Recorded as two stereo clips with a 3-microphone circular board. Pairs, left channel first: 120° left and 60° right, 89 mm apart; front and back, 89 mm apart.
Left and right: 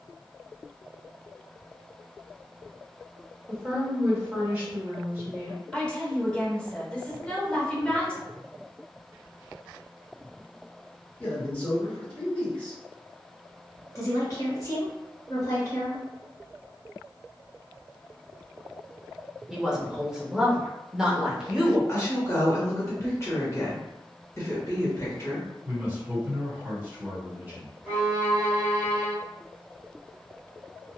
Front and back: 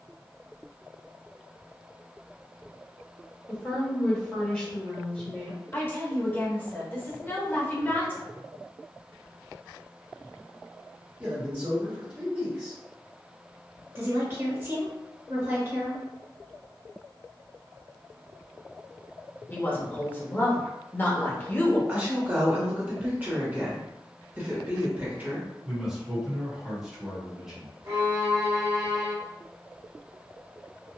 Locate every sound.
3.5 s a woman speaking: 50° right, 1.4 m
5.7 s a woman speaking: 50° left, 1.0 m
11.2 s a man speaking: 160° left, 1.2 m
13.9 s a woman speaking: 140° left, 1.3 m
19.5 s a woman speaking: 15° left, 0.8 m
21.9 s a woman speaking: 130° left, 1.2 m
25.6 s a man speaking: 100° right, 1.5 m
27.8 s a violin: 170° right, 2.0 m